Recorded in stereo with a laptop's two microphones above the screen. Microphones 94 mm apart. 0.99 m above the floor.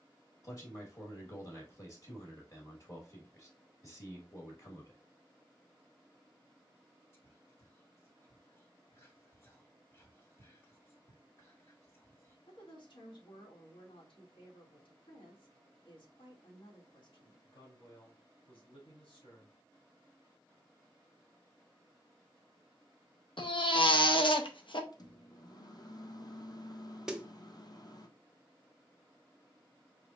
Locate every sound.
0.4 s a man speaking: 45° left (ahead or behind), 1.2 m
7.1 s whispering: 30° left (ahead or behind), 2.5 m
12.5 s a woman speaking: 75° left (ahead or behind), 2 m
17.4 s a man speaking: 85° left, 3 m
23.4 s a baby crying: 65° left (ahead or behind), 0.6 m
24.9 s a microwave: 50° left (ahead or behind), 0.6 m
27.1 s a snare drum: 5° right (ahead or behind), 1.1 m